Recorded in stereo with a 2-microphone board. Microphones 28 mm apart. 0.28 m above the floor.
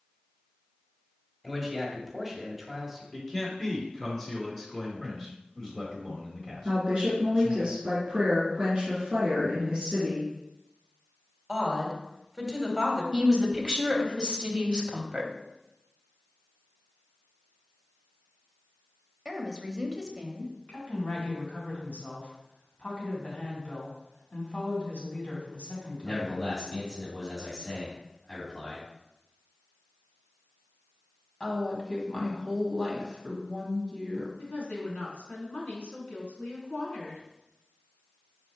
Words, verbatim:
It can't be, Conseil exclaimed Prince, who was left alone in the castle. Now Bishop Meletus by prayer quenched a fire in his city. Odd, for to the father he was the picture of his city's comfort. Aramis resumed his pen. Captain Wragge recovered himself, pocketed the handbill, and followed his leader for the second time. Nevertheless, the incident was as I say, I replied. Oh, I'd give my whole life for one year. Because they would not spend money so guiltily acquired.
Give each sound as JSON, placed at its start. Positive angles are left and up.
{"t": 1.4, "sound": "a man speaking", "side_deg": 0, "distance_m": 1.8}
{"t": 3.1, "sound": "a man speaking", "side_deg": 20, "distance_m": 2.5}
{"t": 5.0, "sound": "a man speaking", "side_deg": 15, "distance_m": 1.6}
{"t": 6.7, "sound": "a woman speaking", "side_deg": -40, "distance_m": 3.0}
{"t": 11.5, "sound": "a woman speaking", "side_deg": -10, "distance_m": 1.5}
{"t": 13.1, "sound": "a woman speaking", "side_deg": -35, "distance_m": 1.1}
{"t": 19.2, "sound": "a woman speaking", "side_deg": -25, "distance_m": 1.0}
{"t": 20.7, "sound": "a woman speaking", "side_deg": 45, "distance_m": 2.0}
{"t": 26.0, "sound": "a man speaking", "side_deg": 30, "distance_m": 2.0}
{"t": 31.4, "sound": "a woman speaking", "side_deg": 25, "distance_m": 1.9}
{"t": 34.4, "sound": "a woman speaking", "side_deg": 65, "distance_m": 2.5}